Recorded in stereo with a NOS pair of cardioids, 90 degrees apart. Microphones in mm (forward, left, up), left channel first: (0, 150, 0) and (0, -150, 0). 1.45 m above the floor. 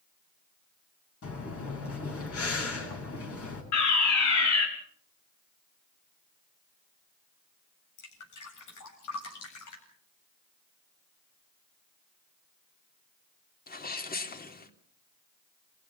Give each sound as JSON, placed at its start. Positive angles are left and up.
{"t": 1.2, "sound": "breathing", "azimuth_deg": 50, "distance_m": 8.0}
{"t": 3.7, "sound": "a fire alarm", "azimuth_deg": 60, "distance_m": 5.5}
{"t": 8.0, "sound": "dripping", "azimuth_deg": 70, "distance_m": 8.0}
{"t": 13.7, "sound": "a sneeze", "azimuth_deg": 30, "distance_m": 3.5}